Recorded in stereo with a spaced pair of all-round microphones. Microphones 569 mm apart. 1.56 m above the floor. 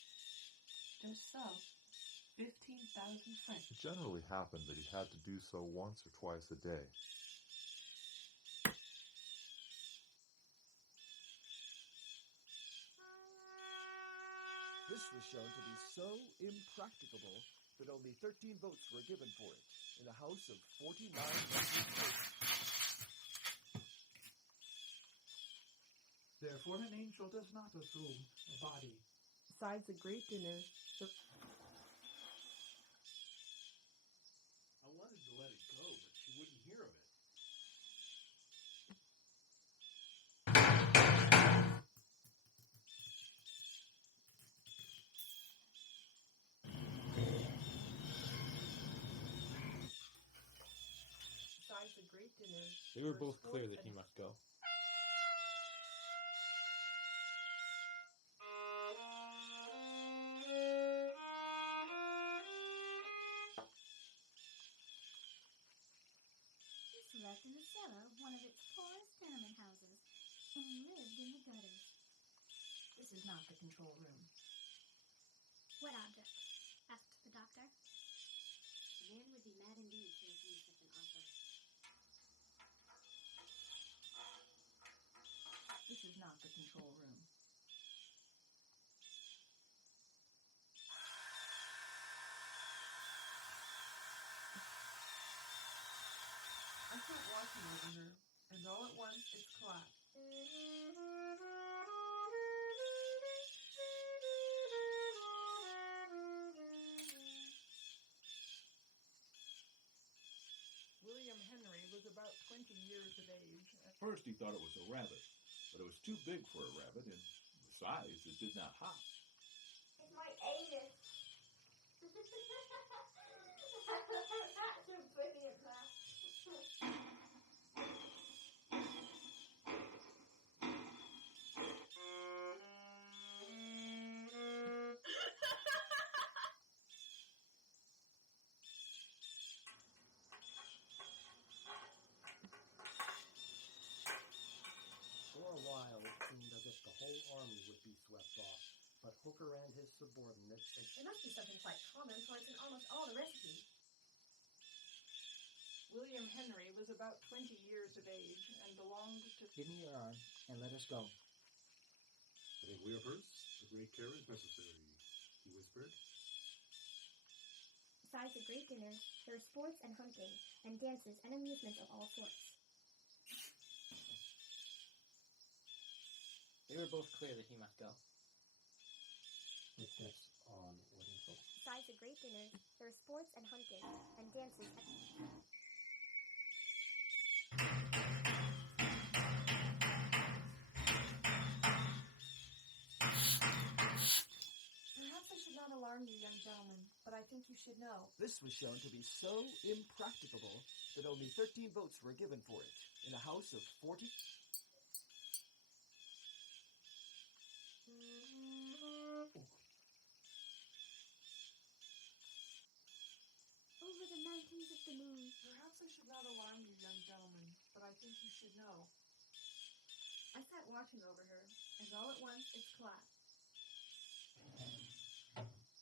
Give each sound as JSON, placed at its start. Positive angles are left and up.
{"t": 1.0, "sound": "a woman speaking", "side_deg": -50, "distance_m": 1.2}
{"t": 3.7, "sound": "a man speaking", "side_deg": 10, "distance_m": 0.5}
{"t": 8.7, "sound": "a clap", "side_deg": -30, "distance_m": 0.5}
{"t": 13.0, "sound": "a trumpet", "side_deg": -25, "distance_m": 0.7}
{"t": 14.9, "sound": "a man speaking", "side_deg": -80, "distance_m": 0.5}
{"t": 21.1, "sound": "crumpling", "side_deg": -35, "distance_m": 0.8}
{"t": 24.1, "sound": "chopping", "side_deg": -40, "distance_m": 1.7}
{"t": 26.4, "sound": "a man speaking", "side_deg": 30, "distance_m": 1.2}
{"t": 29.5, "sound": "a woman speaking", "side_deg": -5, "distance_m": 0.5}
{"t": 31.2, "sound": "a splash", "side_deg": -15, "distance_m": 1.6}
{"t": 34.8, "sound": "a man speaking", "side_deg": 20, "distance_m": 1.1}
{"t": 40.5, "sound": "hammering", "side_deg": 60, "distance_m": 0.5}
{"t": 42.0, "sound": "tearing paper", "side_deg": 10, "distance_m": 1.8}
{"t": 45.2, "sound": "a dropped coin", "side_deg": -35, "distance_m": 1.9}
{"t": 46.6, "sound": "breathing", "side_deg": 60, "distance_m": 0.5}
{"t": 50.0, "sound": "frying", "side_deg": -15, "distance_m": 2.0}
{"t": 51.6, "sound": "a woman speaking", "side_deg": -50, "distance_m": 1.5}
{"t": 53.0, "sound": "a man speaking", "side_deg": 15, "distance_m": 0.5}
{"t": 54.6, "sound": "a trumpet", "side_deg": 15, "distance_m": 1.6}
{"t": 58.4, "sound": "a violin", "side_deg": -35, "distance_m": 1.9}
{"t": 63.6, "sound": "a thud", "side_deg": 15, "distance_m": 0.9}
{"t": 66.9, "sound": "a woman speaking", "side_deg": -30, "distance_m": 1.0}
{"t": 73.0, "sound": "a woman speaking", "side_deg": -30, "distance_m": 1.6}
{"t": 75.8, "sound": "a woman speaking", "side_deg": -25, "distance_m": 0.9}
{"t": 79.0, "sound": "a woman speaking", "side_deg": -20, "distance_m": 1.3}
{"t": 81.8, "sound": "scissors", "side_deg": -30, "distance_m": 1.6}
{"t": 85.9, "sound": "a woman speaking", "side_deg": -45, "distance_m": 0.8}
{"t": 90.9, "sound": "a hair dryer", "side_deg": 0, "distance_m": 1.6}
{"t": 96.9, "sound": "a woman speaking", "side_deg": -20, "distance_m": 1.6}
{"t": 100.2, "sound": "a flute", "side_deg": 0, "distance_m": 1.3}
{"t": 107.0, "sound": "a camera shutter", "side_deg": -15, "distance_m": 1.2}
{"t": 111.0, "sound": "a woman speaking", "side_deg": 5, "distance_m": 1.3}
{"t": 114.0, "sound": "a man speaking", "side_deg": -15, "distance_m": 0.9}
{"t": 120.0, "sound": "laughter", "side_deg": 35, "distance_m": 1.4}
{"t": 126.8, "sound": "ticking", "side_deg": -35, "distance_m": 0.5}
{"t": 132.0, "sound": "a violin", "side_deg": -40, "distance_m": 1.1}
{"t": 135.0, "sound": "laughter", "side_deg": -25, "distance_m": 0.6}
{"t": 139.7, "sound": "scissors", "side_deg": -5, "distance_m": 0.9}
{"t": 145.3, "sound": "a man speaking", "side_deg": 25, "distance_m": 0.9}
{"t": 151.0, "sound": "a woman speaking", "side_deg": -25, "distance_m": 1.6}
{"t": 155.9, "sound": "a woman speaking", "side_deg": -55, "distance_m": 1.4}
{"t": 159.6, "sound": "a man speaking", "side_deg": -10, "distance_m": 0.8}
{"t": 162.6, "sound": "a man speaking", "side_deg": -25, "distance_m": 1.2}
{"t": 168.0, "sound": "a woman speaking", "side_deg": -15, "distance_m": 1.0}
{"t": 173.3, "sound": "a squeak", "side_deg": 15, "distance_m": 1.5}
{"t": 176.7, "sound": "a man speaking", "side_deg": -10, "distance_m": 0.9}
{"t": 179.8, "sound": "footsteps", "side_deg": -35, "distance_m": 1.9}
{"t": 181.6, "sound": "a woman speaking", "side_deg": 5, "distance_m": 0.6}
{"t": 183.8, "sound": "a sliding door", "side_deg": -40, "distance_m": 1.6}
{"t": 185.5, "sound": "a bird", "side_deg": 10, "distance_m": 0.5}
{"t": 187.5, "sound": "hammering", "side_deg": -40, "distance_m": 1.9}
{"t": 193.1, "sound": "a hiss", "side_deg": 10, "distance_m": 0.7}
{"t": 194.9, "sound": "a woman speaking", "side_deg": -50, "distance_m": 1.6}
{"t": 198.2, "sound": "a man speaking", "side_deg": 50, "distance_m": 0.5}
{"t": 204.2, "sound": "tapping", "side_deg": 10, "distance_m": 0.6}
{"t": 207.9, "sound": "a flute", "side_deg": -30, "distance_m": 1.0}
{"t": 209.3, "sound": "breathing", "side_deg": 10, "distance_m": 1.0}
{"t": 213.8, "sound": "a woman speaking", "side_deg": 0, "distance_m": 0.7}
{"t": 215.4, "sound": "a woman speaking", "side_deg": -55, "distance_m": 1.4}
{"t": 220.3, "sound": "a woman speaking", "side_deg": -60, "distance_m": 1.3}
{"t": 224.4, "sound": "a drawer", "side_deg": -55, "distance_m": 1.3}